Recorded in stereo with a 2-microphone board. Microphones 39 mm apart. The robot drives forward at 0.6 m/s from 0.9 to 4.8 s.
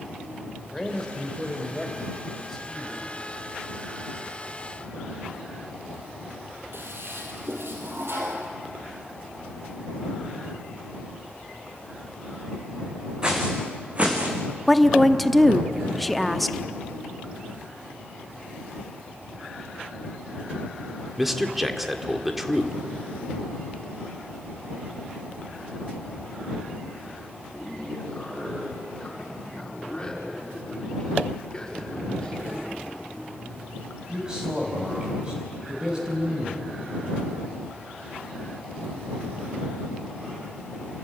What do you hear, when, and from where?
0.7 s a man speaking: 15° left (ahead or behind), 3 m; by 3.2 s 10° left (ahead or behind), 4 m
6.7 s a toilet flushing: 75° right (ahead or behind), 2.5 m
13.2 s footsteps: 25° right (ahead or behind), 3 m; by 14.4 s 40° right (ahead or behind), 3 m
14.7 s a woman speaking: centre (ahead or behind), 0.8 m
21.2 s a man speaking: 5° right (ahead or behind), 1.7 m
27.5 s a man speaking: 20° left (ahead or behind), 6.5 m
34.1 s a man speaking: 25° right (ahead or behind), 4 m